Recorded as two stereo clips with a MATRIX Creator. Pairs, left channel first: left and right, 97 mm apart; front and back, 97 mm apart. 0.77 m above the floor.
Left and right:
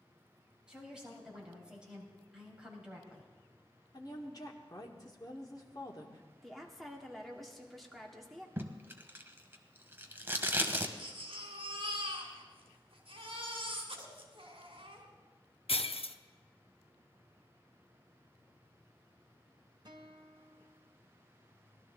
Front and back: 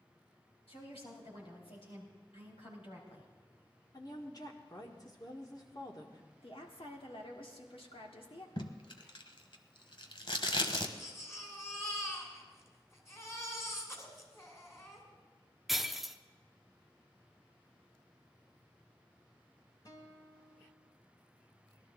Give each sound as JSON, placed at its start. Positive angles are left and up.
{"t": 0.7, "sound": "a woman speaking", "azimuth_deg": -10, "distance_m": 3.5}
{"t": 3.9, "sound": "a woman speaking", "azimuth_deg": 45, "distance_m": 1.9}
{"t": 6.4, "sound": "a woman speaking", "azimuth_deg": 0, "distance_m": 1.7}
{"t": 8.6, "sound": "tape being pulled", "azimuth_deg": -25, "distance_m": 1.1}
{"t": 11.0, "sound": "a baby crying", "azimuth_deg": -60, "distance_m": 2.5}
{"t": 15.7, "sound": "breaking glass", "azimuth_deg": 90, "distance_m": 0.5}
{"t": 19.9, "sound": "a guitar", "azimuth_deg": -50, "distance_m": 1.5}